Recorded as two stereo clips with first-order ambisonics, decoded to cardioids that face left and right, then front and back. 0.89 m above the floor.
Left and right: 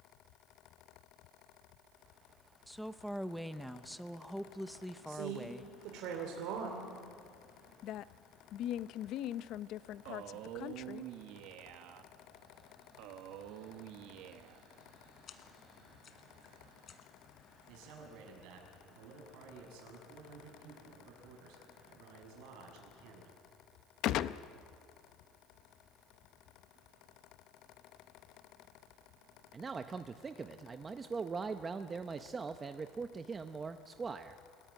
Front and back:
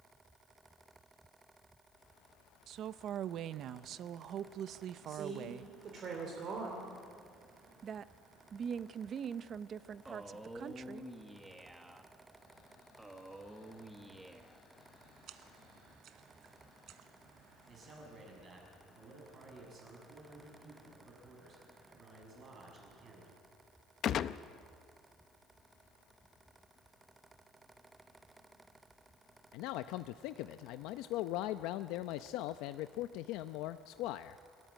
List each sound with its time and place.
2.7 s a woman speaking: straight behind, 0.6 m
5.1 s a woman speaking: 120° right, 3 m
7.8 s a woman speaking: 125° left, 0.5 m
10.1 s a man speaking: 95° right, 1.5 m
15.3 s a splash: 145° left, 1.3 m
17.7 s a man speaking: 115° right, 6 m
24.0 s a gunshot: 55° left, 0.5 m
29.5 s a man speaking: 20° right, 0.5 m